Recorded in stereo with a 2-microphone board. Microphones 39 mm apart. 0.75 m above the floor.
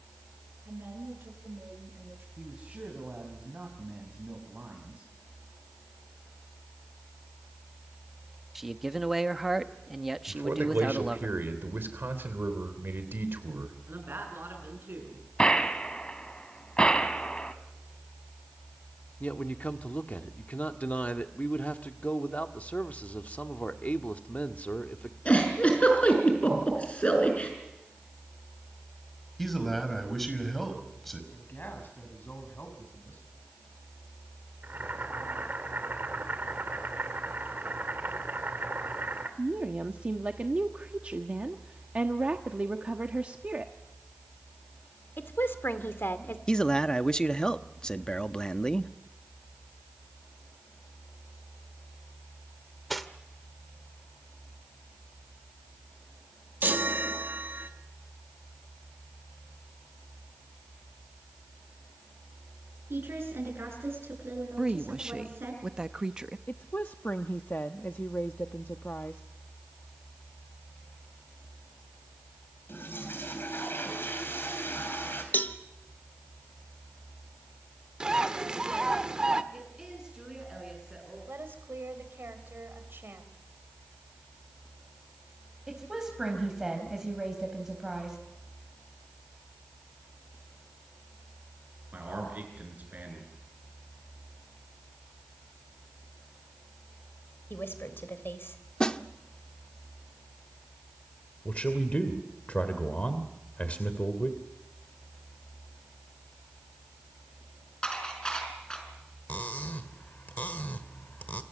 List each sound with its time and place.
0.7 s a woman speaking: 75° right (ahead or behind), 9.5 m; by 2.3 s 80° right, 9.5 m
2.4 s a man speaking: 40° right (ahead or behind), 4.5 m
8.6 s a man speaking: 5° right (ahead or behind), 1.2 m
10.3 s a man speaking: 70° right (ahead or behind), 3.5 m
13.9 s a man speaking: 75° right (ahead or behind), 7.5 m
15.4 s a gunshot: 25° left (ahead or behind), 1.8 m
19.2 s a man speaking: 40° left (ahead or behind), 1.4 m
25.2 s a giggle: 35° left (ahead or behind), 5.5 m
29.4 s a man speaking: 5° left (ahead or behind), 5 m
31.3 s a man speaking: 55° left (ahead or behind), 7 m
34.6 s boiling: 55° right (ahead or behind), 2.5 m
39.4 s a woman speaking: 35° right (ahead or behind), 1.2 m
45.2 s a woman speaking: 75° left (ahead or behind), 2 m
46.5 s a man speaking: 20° left (ahead or behind), 0.9 m
52.9 s cutlery clinking: centre (ahead or behind), 1.3 m
56.6 s a chime: 55° right (ahead or behind), 1.5 m
62.9 s a woman speaking: 80° right, 9 m
64.6 s a woman speaking: 20° right (ahead or behind), 0.8 m
66.5 s a woman speaking: 60° left (ahead or behind), 0.8 m
72.7 s a toilet flushing: 70° left (ahead or behind), 4 m
75.3 s a cowbell: 55° left (ahead or behind), 1.1 m
78.0 s a bird: 20° right (ahead or behind), 1.2 m
79.5 s a woman speaking: 20° right (ahead or behind), 10 m
81.3 s a woman speaking: 70° right (ahead or behind), 4 m
85.7 s a woman speaking: 10° right (ahead or behind), 4 m
91.9 s a man speaking: 50° right (ahead or behind), 8.5 m
97.5 s a woman speaking: 75° left (ahead or behind), 3.5 m
98.8 s a snare drum: 20° left (ahead or behind), 1.0 m
101.5 s a man speaking: 40° left (ahead or behind), 2.5 m
107.8 s dishes clattering: 20° left (ahead or behind), 5.5 m
109.3 s cutlery clinking: 50° left (ahead or behind), 1.7 m